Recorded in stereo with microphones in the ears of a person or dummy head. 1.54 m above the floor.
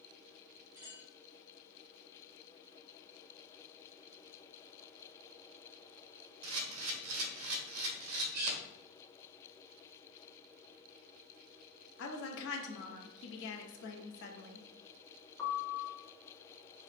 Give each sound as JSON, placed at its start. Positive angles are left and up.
{"t": 0.8, "sound": "a clink", "side_deg": -20, "distance_m": 1.1}
{"t": 6.4, "sound": "a camera shutter", "side_deg": -80, "distance_m": 0.8}
{"t": 12.0, "sound": "a woman speaking", "side_deg": 60, "distance_m": 0.7}
{"t": 15.4, "sound": "a piano", "side_deg": 5, "distance_m": 0.5}